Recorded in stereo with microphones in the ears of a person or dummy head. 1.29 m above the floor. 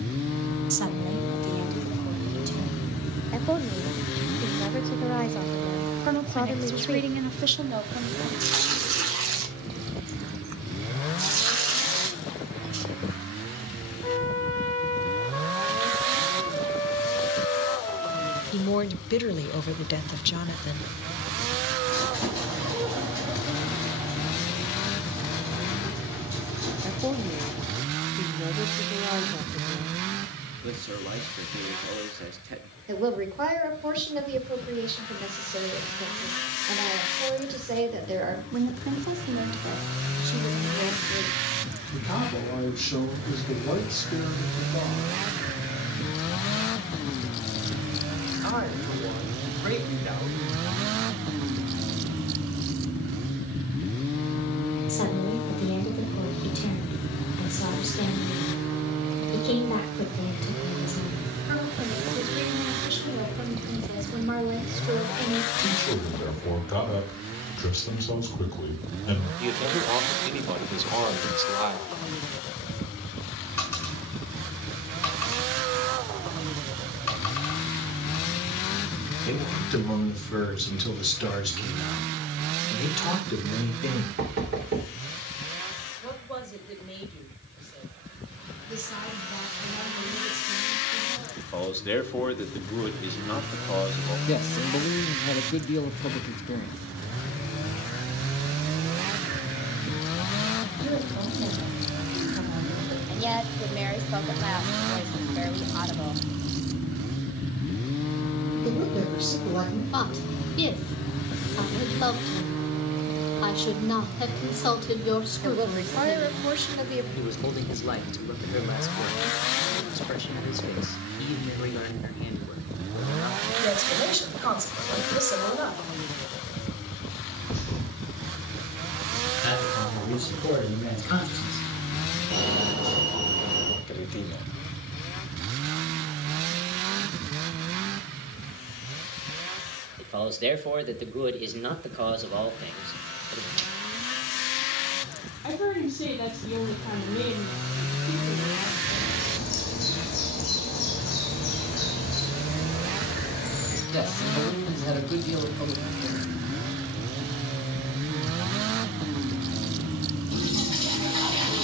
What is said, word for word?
Sunlight at the end of the forty-eight term. Echo knew she could never take her eyes off it then. Colonel Suddenly Penix was retreat. reading an official note from Flint. He mourned bitterly over the death of Jonathan. Echo knew she'd never take her eyes off it then. With Sir Leicester, he was always as te- It will require a portion of the appropriation for necessary expenses, and I am sorry to say that there are... When the princess learned this, she was in great grief. The tableau I have shown is the White Spirit of the God. I, for one, greatly doubt. Suddenly, at the end of the court, he turned and saw her standing there. He came back quickly and took her in his arm. Colonel Penix was reading an official note from the princess when Marlanx strode in. The children, therefore, got up, dressed themselves quickly, and... He had never offered anybody his arm in his life. They walked among the firs until the stars came out, and they talked of many things. What was it that made you, he said, decide that along the lyric stone would help? It follows, therefore, that the good is not the cause of all... Yes, and Balloon has had a good deal of public experience. You're at home now. You're no longer home. And yet, when Mary spoke at last, her voice was barely audible. The woodpeckers sing like me. But if I had loved him, I should not have consulted your scruples. It will require a portion of the... He was holding his light to look at her last work, and the expression of his face, even in regarding her handiwork, was enough to... The explanation, consequently, was simple enough. At the tone had reached the chord in the man's consciousness. Cretino. It follows, therefore, that the good is not the cause of all things, but of... I've heard him say that's the only time a man needs to be particularly helpful. Yes, and Balloon has had a good deal of public experience.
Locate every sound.
0.7 s a woman speaking: 90° right, 1.2 m; by 2.9 s 85° right, 4 m
3.3 s a woman speaking: 10° left (ahead or behind), 0.7 m
6.0 s a woman speaking: 50° right (ahead or behind), 0.8 m
8.4 s tearing paper: 65° right (ahead or behind), 1.1 m
14.0 s a flute: 15° left (ahead or behind), 3 m
18.5 s a woman speaking: 60° left (ahead or behind), 0.5 m
21.9 s a squeak: 10° right (ahead or behind), 7.5 m
26.8 s a woman speaking: 10° right (ahead or behind), 0.9 m
30.6 s a man speaking: 65° right (ahead or behind), 0.9 m
32.9 s a woman speaking: 45° right (ahead or behind), 1.7 m
38.5 s a woman speaking: 85° right, 2.5 m
41.9 s a man speaking: 5° left (ahead or behind), 6 m
48.4 s a man speaking: 85° right, 3 m
54.9 s a woman speaking: 35° left (ahead or behind), 3.5 m
61.5 s a woman speaking: 60° right (ahead or behind), 3 m
65.6 s a man speaking: 20° left (ahead or behind), 7.5 m
69.4 s a man speaking: 40° right (ahead or behind), 1.1 m
73.6 s a dropped coin: 15° left (ahead or behind), 5.5 m
79.2 s a man speaking: centre (ahead or behind), 8.5 m
84.2 s knocking: 50° right (ahead or behind), 3 m
86.0 s a woman speaking: centre (ahead or behind), 4.5 m
88.7 s a woman speaking: 75° right (ahead or behind), 6.5 m
91.4 s a man speaking: 15° left (ahead or behind), 1.2 m
94.3 s a man speaking: 35° left (ahead or behind), 0.5 m
100.8 s a woman speaking: 85° right, 4.5 m
103.1 s a woman speaking: 5° right (ahead or behind), 0.8 m
108.5 s a man speaking: 25° right (ahead or behind), 4.5 m
109.9 s a woman speaking: 30° left (ahead or behind), 1.7 m
115.4 s a woman speaking: 45° right (ahead or behind), 1.1 m
117.2 s a man speaking: 65° left (ahead or behind), 0.7 m
123.6 s a woman speaking: 85° right, 5 m
127.5 s a thud: 10° left (ahead or behind), 2.5 m
129.4 s a man speaking: 45° left (ahead or behind), 5.5 m
132.3 s a fire alarm: 25° right (ahead or behind), 6.5 m
133.9 s a man speaking: 30° left (ahead or behind), 1.1 m
140.0 s a man speaking: 40° right (ahead or behind), 1.7 m
143.6 s a snare drum: 40° right (ahead or behind), 2 m
145.4 s a woman speaking: 30° left (ahead or behind), 2 m
148.9 s a bird: 55° left (ahead or behind), 5 m
153.9 s a man speaking: 5° right (ahead or behind), 5.5 m
160.3 s a toilet flushing: 20° right (ahead or behind), 1.8 m